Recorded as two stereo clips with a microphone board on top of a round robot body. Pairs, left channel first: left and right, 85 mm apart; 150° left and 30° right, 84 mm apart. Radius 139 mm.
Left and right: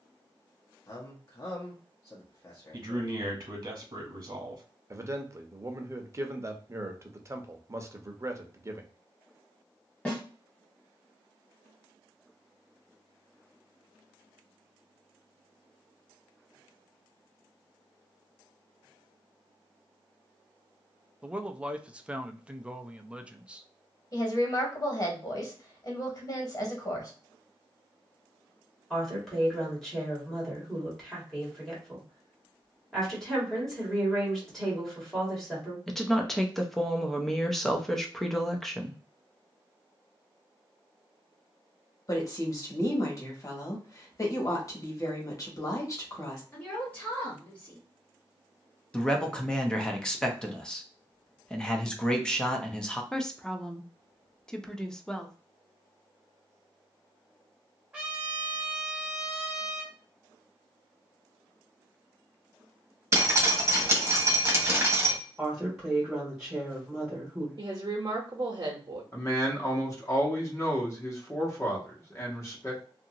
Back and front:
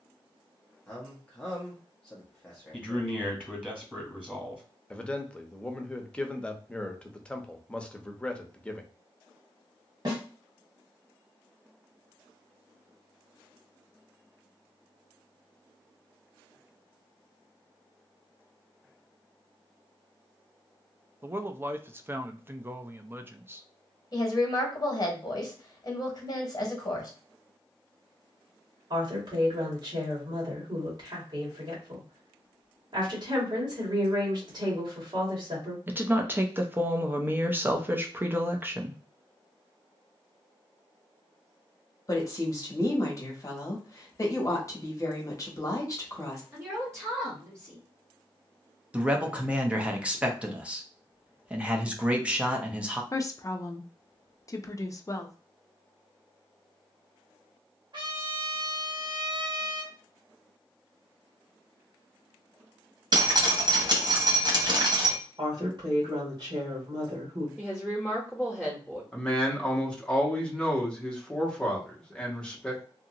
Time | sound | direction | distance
0.9 | a man speaking | 75° left | 1.2 m
2.7 | a man speaking | 115° right | 1.1 m
4.9 | a man speaking | 135° right | 0.7 m
10.1 | a snare drum | 15° left | 1.5 m
21.2 | a man speaking | 35° right | 0.6 m
24.1 | a woman speaking | 120° left | 1.5 m
28.9 | a woman speaking | 5° left | 1.7 m
35.9 | a woman speaking | 5° left | 0.8 m
42.1 | a woman speaking | 115° left | 1.6 m
46.5 | a woman speaking | 25° left | 1.8 m
48.9 | a man speaking | 25° left | 0.9 m
53.1 | a woman speaking | 170° left | 0.6 m
57.9 | a trumpet | 10° right | 1.8 m
63.1 | dripping | 35° right | 1.5 m
65.4 | a woman speaking | 15° right | 1.7 m
67.6 | a woman speaking | 115° right | 1.0 m
69.1 | a man speaking | 80° left | 1.4 m